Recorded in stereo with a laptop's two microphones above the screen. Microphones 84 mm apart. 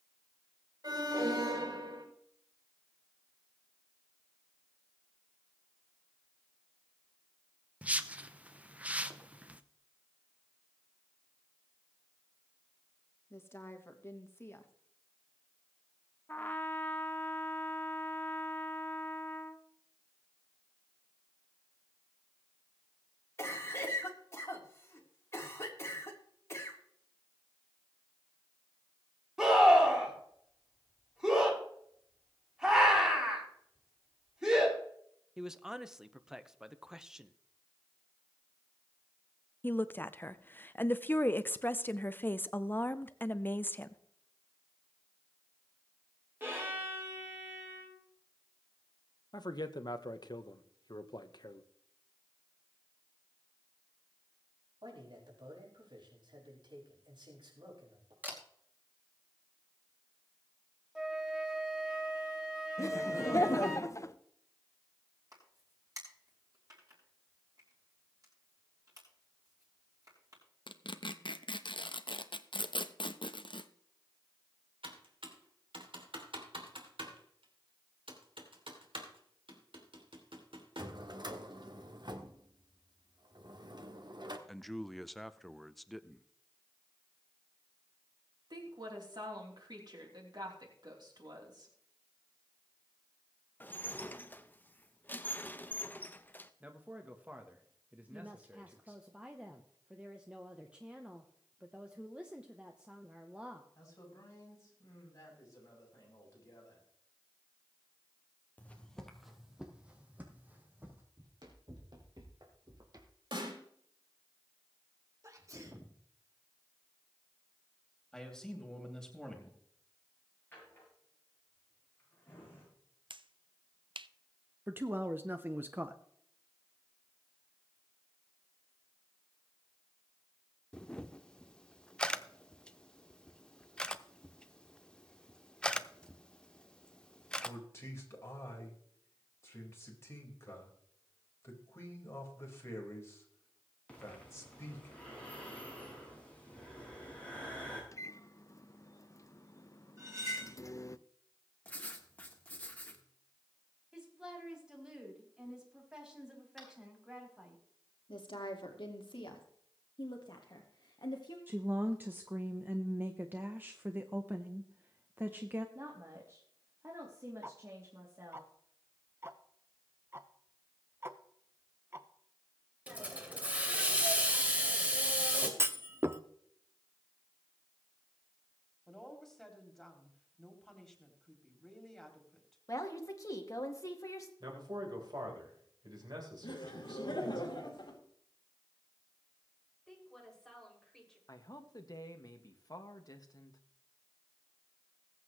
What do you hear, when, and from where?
0.8 s an alarm: 50° right (ahead or behind), 6 m
7.8 s a whoosh: 15° right (ahead or behind), 0.5 m
13.3 s a woman speaking: 30° left (ahead or behind), 1.3 m
16.3 s a trumpet: 20° left (ahead or behind), 0.7 m
23.4 s a cough: 30° left (ahead or behind), 3.5 m
29.4 s a scream: 5° right (ahead or behind), 7.5 m
35.4 s a man speaking: 5° right (ahead or behind), 0.9 m
39.6 s a woman speaking: 25° left (ahead or behind), 0.5 m
46.4 s a violin: 25° right (ahead or behind), 2.5 m
49.3 s a man speaking: 55° left (ahead or behind), 1.1 m
54.8 s a man speaking: 65° right (ahead or behind), 6 m
58.2 s a camera shutter: 20° right (ahead or behind), 2.5 m
61.0 s a flute: 5° right (ahead or behind), 1.9 m
62.8 s laughter: 35° left (ahead or behind), 0.7 m
65.3 s a crack: 45° right (ahead or behind), 5 m
70.7 s tearing paper: 70° left (ahead or behind), 0.8 m
74.8 s typing on a keyboard: 80° right, 2.5 m
80.8 s a drawer: 55° right (ahead or behind), 1.2 m
84.5 s a man speaking: centre (ahead or behind), 0.5 m
88.5 s a woman speaking: 55° right (ahead or behind), 3 m
93.6 s dishes clattering: 20° left (ahead or behind), 0.6 m
96.6 s a man speaking: 20° right (ahead or behind), 1.0 m
98.1 s a woman speaking: 15° right (ahead or behind), 0.8 m
103.8 s a man speaking: 40° left (ahead or behind), 8 m
108.6 s footsteps: 20° left (ahead or behind), 2 m; by 111.0 s 25° right (ahead or behind), 4.5 m
111.2 s running footsteps: 60° right (ahead or behind), 4 m; by 113.2 s 45° right (ahead or behind), 2 m
113.3 s a snare drum: 70° right (ahead or behind), 5 m
115.2 s a sneeze: 40° right (ahead or behind), 2 m
118.1 s a man speaking: 5° left (ahead or behind), 2.5 m
120.5 s a drawer: 25° left (ahead or behind), 8.5 m
123.1 s a finger snap: 75° right (ahead or behind), 0.6 m
124.7 s a man speaking: 25° right (ahead or behind), 0.6 m
130.7 s a camera shutter: 10° left (ahead or behind), 0.7 m
137.4 s a man speaking: 30° left (ahead or behind), 4.5 m
143.9 s breathing: 15° left (ahead or behind), 6 m
147.9 s a microwave: 35° left (ahead or behind), 0.6 m
150.0 s cutlery clinking: 35° right (ahead or behind), 4 m
151.7 s writing: 15° left (ahead or behind), 1.5 m
153.9 s a woman speaking: 10° right (ahead or behind), 6.5 m
156.6 s tapping: 5° left (ahead or behind), 8 m
158.1 s a woman speaking: 75° left (ahead or behind), 2.5 m
160.0 s a woman speaking: 55° left (ahead or behind), 1.6 m
161.5 s a woman speaking: 25° right (ahead or behind), 0.7 m
165.8 s a woman speaking: 35° right (ahead or behind), 2.5 m
167.4 s ticking: 30° right (ahead or behind), 1.0 m
172.9 s a hiss: 20° right (ahead or behind), 2.5 m
175.6 s a clunk: 25° right (ahead or behind), 0.6 m
178.9 s a woman speaking: 5° left (ahead or behind), 2.5 m
182.7 s a woman speaking: 40° left (ahead or behind), 2 m
184.4 s a man speaking: 55° right (ahead or behind), 4 m
186.4 s laughter: 60° left (ahead or behind), 3 m
189.9 s a woman speaking: 5° left (ahead or behind), 6 m
191.3 s a man speaking: 45° left (ahead or behind), 1.7 m